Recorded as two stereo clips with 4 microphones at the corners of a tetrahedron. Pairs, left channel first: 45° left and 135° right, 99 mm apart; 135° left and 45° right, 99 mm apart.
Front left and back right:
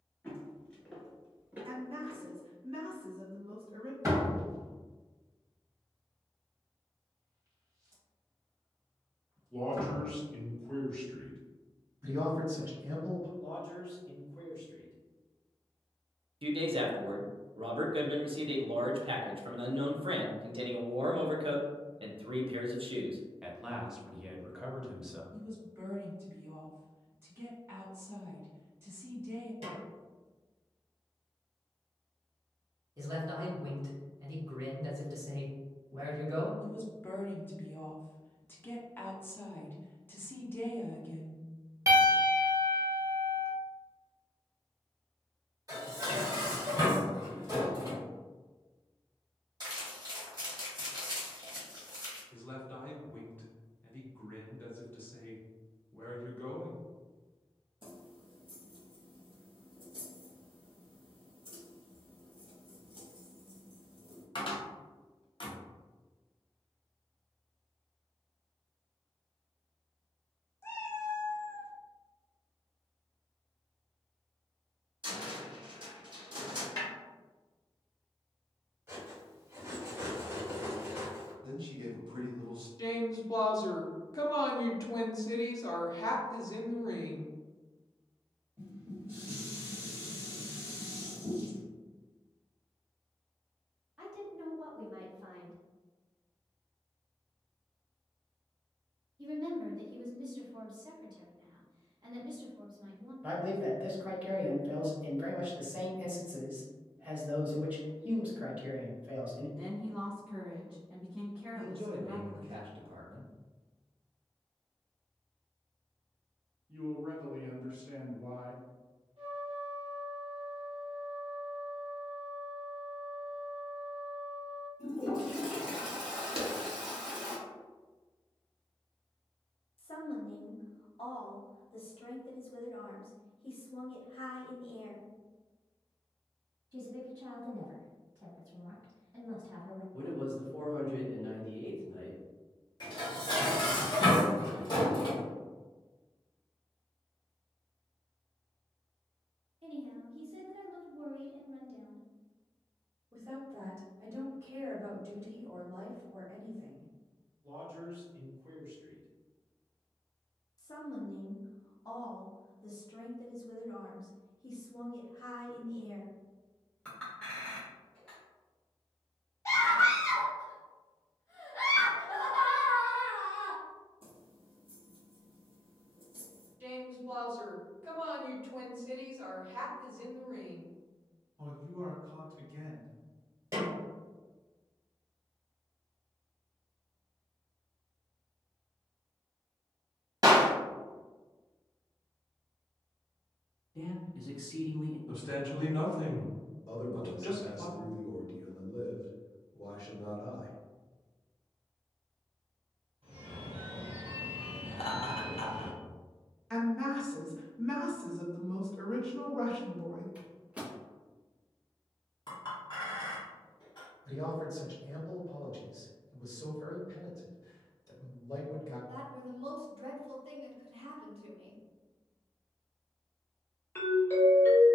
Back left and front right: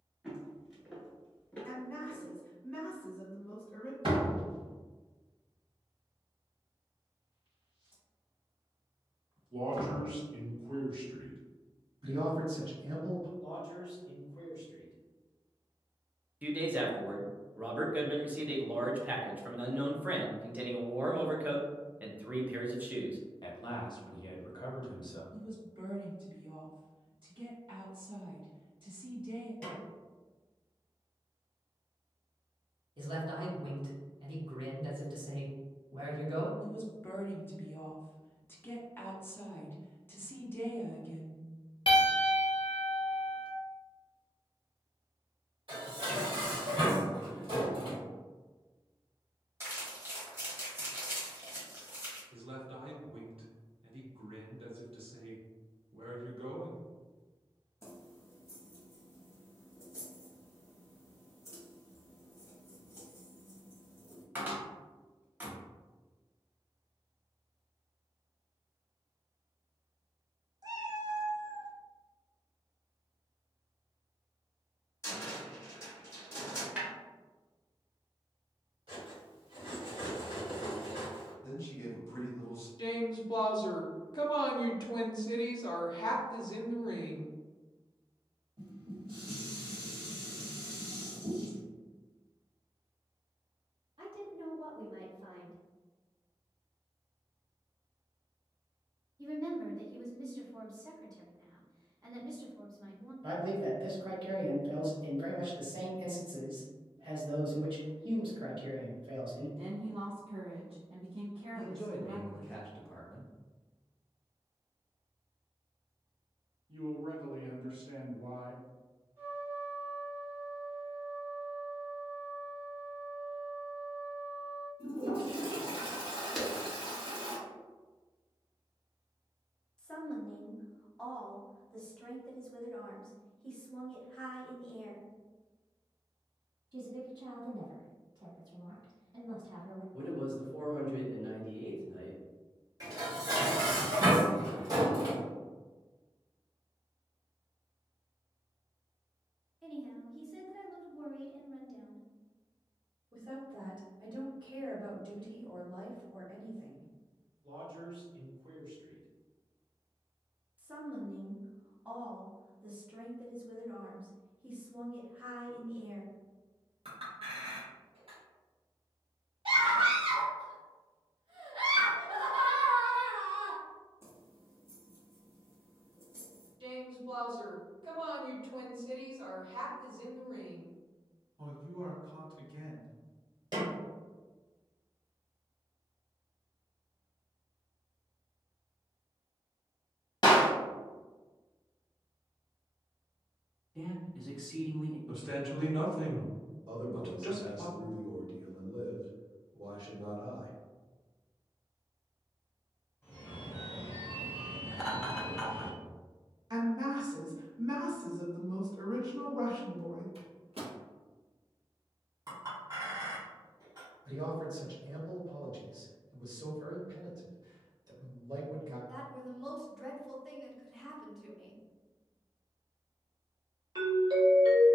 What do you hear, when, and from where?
0.2 s footsteps: 30° left, 1.1 m; by 2.4 s 165° right, 1.4 m
1.6 s a woman speaking: 155° right, 1.2 m
4.0 s a door slam: 75° right, 1.5 m
9.5 s a man speaking: 35° right, 1.0 m
12.0 s a man speaking: 75° right, 1.6 m
13.4 s a man speaking: 95° left, 0.9 m
16.4 s a man speaking: 120° right, 0.5 m
23.4 s a man speaking: 145° left, 0.6 m
25.3 s a woman speaking: 70° right, 1.6 m
29.6 s a snare drum: 145° right, 1.2 m
33.0 s a man speaking: 80° right, 1.1 m
36.6 s a woman speaking: 95° left, 0.6 m
41.9 s a piano: 165° left, 0.6 m
45.7 s dishes clattering: 80° right, 1.4 m
49.6 s crumpling: 105° right, 1.3 m
52.3 s a man speaking: 25° right, 0.9 m
57.8 s keys jangling: 165° right, 0.8 m
64.3 s a cupboard door: 20° left, 0.6 m
70.6 s a cat meowing: 10° right, 0.5 m
75.0 s a cupboard door: 165° right, 0.9 m
76.8 s a snare drum: 25° left, 1.1 m
78.9 s cutlery clinking: 70° right, 1.4 m
81.4 s a man speaking: 165° right, 0.8 m
82.8 s a woman speaking: 95° left, 0.5 m
88.6 s dishes clattering: 70° right, 1.2 m
94.0 s a woman speaking: 50° right, 1.3 m
99.2 s a woman speaking: 95° right, 1.2 m
103.2 s a man speaking: 60° right, 1.3 m
109.6 s a woman speaking: 55° right, 0.6 m
111.5 s a man speaking: 140° right, 1.1 m
116.7 s a man speaking: 65° right, 1.1 m
119.2 s a trumpet: 110° right, 1.0 m
124.8 s a toilet flushing: 50° right, 1.3 m
126.4 s a clap: 135° right, 0.7 m
129.8 s a woman speaking: 55° left, 0.9 m
136.7 s a woman speaking: 75° right, 1.6 m
139.9 s a man speaking: straight ahead, 1.0 m
142.8 s dishes clattering: 5° left, 0.9 m
149.6 s a woman speaking: 135° right, 0.8 m
153.1 s a woman speaking: 75° right, 1.3 m
157.4 s a man speaking: 70° right, 1.3 m
160.6 s a woman speaking: 20° left, 0.6 m
166.8 s a clink: 35° right, 1.0 m
169.4 s a scream: 15° right, 1.2 m
174.0 s keys jangling: 110° right, 0.8 m
176.6 s a woman speaking: 65° right, 1.3 m
181.4 s a man speaking: 80° right, 1.6 m
183.5 s a snare drum: 80° right, 1.5 m
190.2 s a clap: straight behind, 0.7 m
193.8 s a man speaking: 50° left, 0.5 m
195.1 s a man speaking: 35° left, 0.8 m
196.7 s a man speaking: 10° right, 1.1 m
203.0 s a phone ringing: 155° right, 0.8 m
204.7 s laughter: 40° left, 0.7 m
206.5 s a woman speaking: 35° right, 0.8 m
210.2 s a microwave: 55° right, 0.7 m
212.3 s a clink: 5° left, 1.4 m
214.1 s a man speaking: 5° right, 1.2 m
218.9 s a woman speaking: 135° right, 0.8 m
223.8 s a doorbell: 15° right, 0.7 m